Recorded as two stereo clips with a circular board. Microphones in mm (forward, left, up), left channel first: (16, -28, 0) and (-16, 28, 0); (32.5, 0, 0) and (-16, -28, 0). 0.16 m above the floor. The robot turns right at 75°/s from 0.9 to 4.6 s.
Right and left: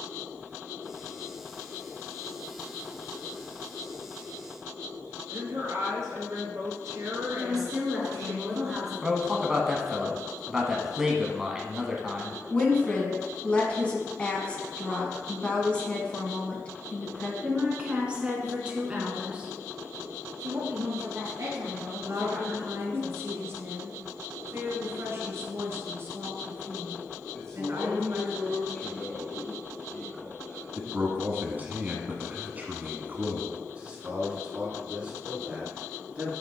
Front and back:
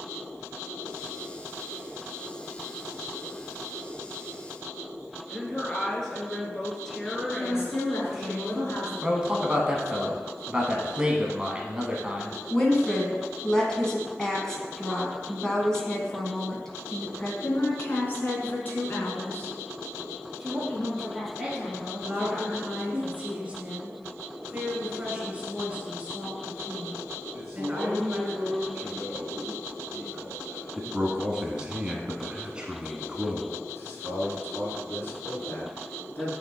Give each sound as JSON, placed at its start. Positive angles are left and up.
{"t": 5.3, "sound": "a woman speaking", "azimuth_deg": 110, "distance_m": 1.9}
{"t": 7.4, "sound": "a woman speaking", "azimuth_deg": 40, "distance_m": 2.5}
{"t": 9.0, "sound": "a man speaking", "azimuth_deg": -165, "distance_m": 1.0}
{"t": 12.5, "sound": "a woman speaking", "azimuth_deg": -30, "distance_m": 1.2}
{"t": 17.4, "sound": "a woman speaking", "azimuth_deg": 55, "distance_m": 1.6}
{"t": 20.4, "sound": "a woman speaking", "azimuth_deg": 115, "distance_m": 1.9}
{"t": 22.0, "sound": "a woman speaking", "azimuth_deg": 150, "distance_m": 1.9}
{"t": 27.3, "sound": "a man speaking", "azimuth_deg": -100, "distance_m": 1.5}
{"t": 30.8, "sound": "a man speaking", "azimuth_deg": 155, "distance_m": 1.2}
{"t": 33.7, "sound": "a man speaking", "azimuth_deg": 55, "distance_m": 2.5}